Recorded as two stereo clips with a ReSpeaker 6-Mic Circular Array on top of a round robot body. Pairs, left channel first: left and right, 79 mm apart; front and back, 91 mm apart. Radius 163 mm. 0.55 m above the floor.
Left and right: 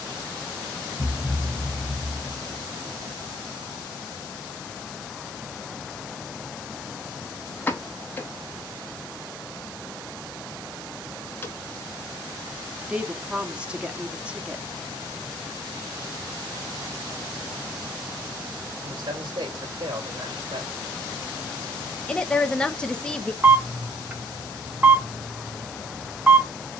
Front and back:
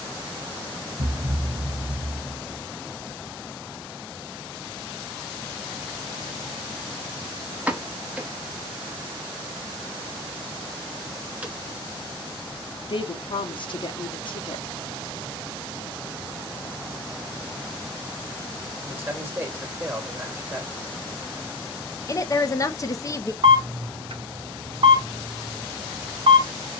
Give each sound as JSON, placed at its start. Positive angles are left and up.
{"t": 1.0, "sound": "a thud", "azimuth_deg": -175, "distance_m": 0.8}
{"t": 7.7, "sound": "a pop", "azimuth_deg": 120, "distance_m": 1.3}
{"t": 12.9, "sound": "a woman speaking", "azimuth_deg": -15, "distance_m": 1.2}
{"t": 18.8, "sound": "a man speaking", "azimuth_deg": -115, "distance_m": 2.5}
{"t": 22.1, "sound": "a woman speaking", "azimuth_deg": 20, "distance_m": 1.1}
{"t": 23.4, "sound": "a camera shutter", "azimuth_deg": -160, "distance_m": 1.9}